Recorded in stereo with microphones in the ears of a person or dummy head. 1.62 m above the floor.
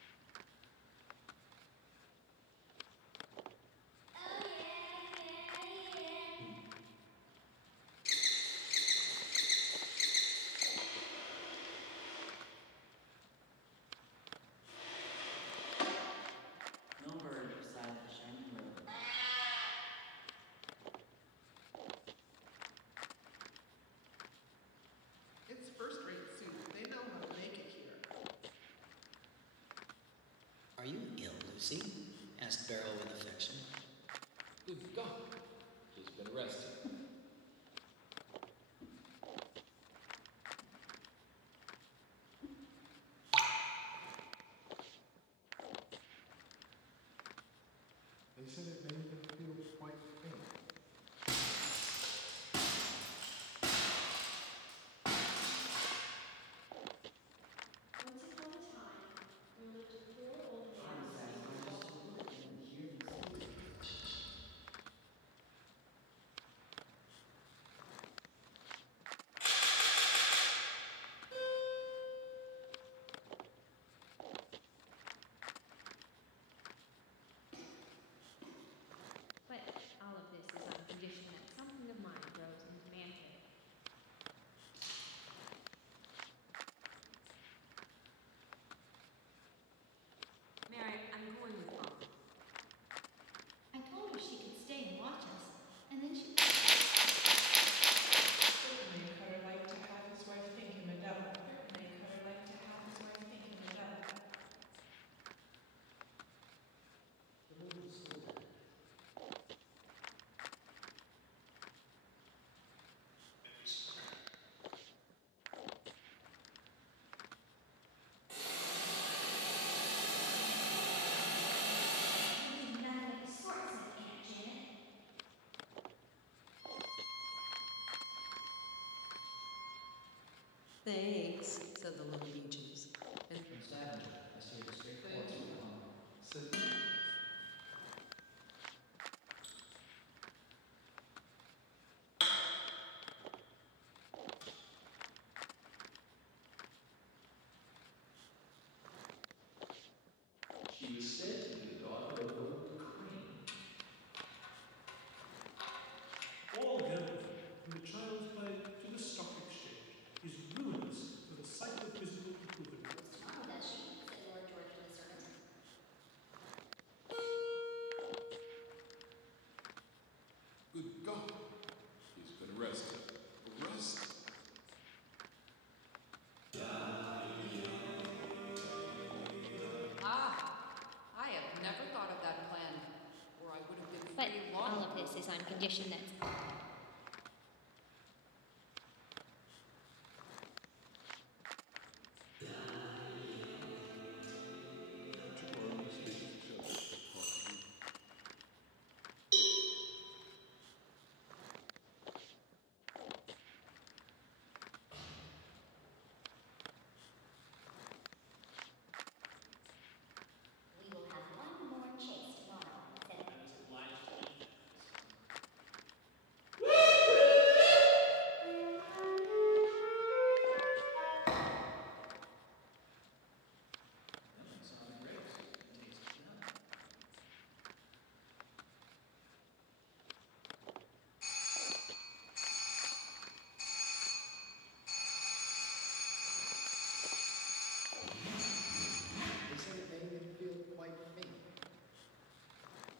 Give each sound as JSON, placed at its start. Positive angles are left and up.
{"t": 4.1, "sound": "singing", "side_deg": -20, "distance_m": 0.9}
{"t": 6.4, "sound": "breathing", "side_deg": 25, "distance_m": 1.4}
{"t": 8.1, "sound": "an alarm", "side_deg": 45, "distance_m": 0.9}
{"t": 10.8, "sound": "a drawer", "side_deg": 25, "distance_m": 0.7}
{"t": 17.0, "sound": "a man speaking", "side_deg": 0, "distance_m": 2.0}
{"t": 18.9, "sound": "a cat meowing", "side_deg": -25, "distance_m": 1.3}
{"t": 25.5, "sound": "a woman speaking", "side_deg": 60, "distance_m": 1.1}
{"t": 30.8, "sound": "a man speaking", "side_deg": -30, "distance_m": 0.8}
{"t": 34.7, "sound": "a man speaking", "side_deg": -30, "distance_m": 1.0}
{"t": 36.8, "sound": "a whoosh", "side_deg": 20, "distance_m": 0.6}
{"t": 43.3, "sound": "dripping", "side_deg": -30, "distance_m": 0.7}
{"t": 48.4, "sound": "a man speaking", "side_deg": -5, "distance_m": 1.1}
{"t": 51.3, "sound": "breaking glass", "side_deg": 10, "distance_m": 0.8}
{"t": 58.0, "sound": "a woman speaking", "side_deg": 20, "distance_m": 3.5}
{"t": 60.8, "sound": "a woman speaking", "side_deg": 75, "distance_m": 2.5}
{"t": 63.1, "sound": "tapping", "side_deg": 60, "distance_m": 1.6}
{"t": 69.4, "sound": "a camera shutter", "side_deg": 35, "distance_m": 1.8}
{"t": 71.3, "sound": "a guitar", "side_deg": 50, "distance_m": 3.0}
{"t": 77.5, "sound": "a squeak", "side_deg": 25, "distance_m": 2.5}
{"t": 79.5, "sound": "a woman speaking", "side_deg": 70, "distance_m": 0.5}
{"t": 84.7, "sound": "crushing", "side_deg": 15, "distance_m": 2.5}
{"t": 90.7, "sound": "a woman speaking", "side_deg": -45, "distance_m": 0.7}
{"t": 93.7, "sound": "a woman speaking", "side_deg": -30, "distance_m": 1.8}
{"t": 96.4, "sound": "a rattle", "side_deg": 0, "distance_m": 0.5}
{"t": 98.6, "sound": "a woman speaking", "side_deg": -10, "distance_m": 3.0}
{"t": 101.5, "sound": "a woman speaking", "side_deg": 80, "distance_m": 2.5}
{"t": 107.5, "sound": "a man speaking", "side_deg": 70, "distance_m": 1.5}
{"t": 113.4, "sound": "a man speaking", "side_deg": 15, "distance_m": 2.5}
{"t": 118.3, "sound": "a hiss", "side_deg": 10, "distance_m": 1.4}
{"t": 122.4, "sound": "a woman speaking", "side_deg": 55, "distance_m": 1.3}
{"t": 126.6, "sound": "a violin", "side_deg": 20, "distance_m": 2.5}
{"t": 130.8, "sound": "a woman speaking", "side_deg": 70, "distance_m": 0.7}
{"t": 133.5, "sound": "a man speaking", "side_deg": 60, "distance_m": 1.1}
{"t": 135.0, "sound": "a woman speaking", "side_deg": 45, "distance_m": 2.0}
{"t": 136.5, "sound": "a guitar", "side_deg": 50, "distance_m": 0.9}
{"t": 139.4, "sound": "dishes clattering", "side_deg": 35, "distance_m": 2.0}
{"t": 144.4, "sound": "a microwave", "side_deg": 55, "distance_m": 1.3}
{"t": 150.7, "sound": "a man speaking", "side_deg": 80, "distance_m": 3.5}
{"t": 153.5, "sound": "scissors", "side_deg": 80, "distance_m": 0.8}
{"t": 156.5, "sound": "a man speaking", "side_deg": 40, "distance_m": 1.1}
{"t": 162.9, "sound": "a woman speaking", "side_deg": 10, "distance_m": 3.5}
{"t": 167.1, "sound": "a guitar", "side_deg": 65, "distance_m": 3.0}
{"t": 170.7, "sound": "a man speaking", "side_deg": 55, "distance_m": 0.9}
{"t": 176.5, "sound": "singing", "side_deg": -30, "distance_m": 1.0}
{"t": 180.0, "sound": "a woman speaking", "side_deg": 65, "distance_m": 1.0}
{"t": 184.2, "sound": "a woman speaking", "side_deg": 25, "distance_m": 0.5}
{"t": 186.2, "sound": "a thud", "side_deg": 0, "distance_m": 1.4}
{"t": 192.4, "sound": "singing", "side_deg": -25, "distance_m": 1.3}
{"t": 195.3, "sound": "a man speaking", "side_deg": 35, "distance_m": 0.6}
{"t": 196.6, "sound": "cutlery clinking", "side_deg": 20, "distance_m": 2.0}
{"t": 199.3, "sound": "a cowbell", "side_deg": -20, "distance_m": 2.0}
{"t": 204.9, "sound": "an explosion", "side_deg": 30, "distance_m": 2.0}
{"t": 210.7, "sound": "a woman speaking", "side_deg": -15, "distance_m": 2.5}
{"t": 213.3, "sound": "a man speaking", "side_deg": 15, "distance_m": 3.0}
{"t": 216.6, "sound": "a scream", "side_deg": 40, "distance_m": 2.5}
{"t": 218.4, "sound": "a flute", "side_deg": 40, "distance_m": 2.5}
{"t": 221.3, "sound": "a thud", "side_deg": 30, "distance_m": 1.1}
{"t": 224.3, "sound": "a man speaking", "side_deg": 75, "distance_m": 1.7}
{"t": 231.2, "sound": "a doorbell", "side_deg": 40, "distance_m": 0.6}
{"t": 238.0, "sound": "a zipper", "side_deg": 20, "distance_m": 2.5}
{"t": 239.5, "sound": "a man speaking", "side_deg": -5, "distance_m": 1.6}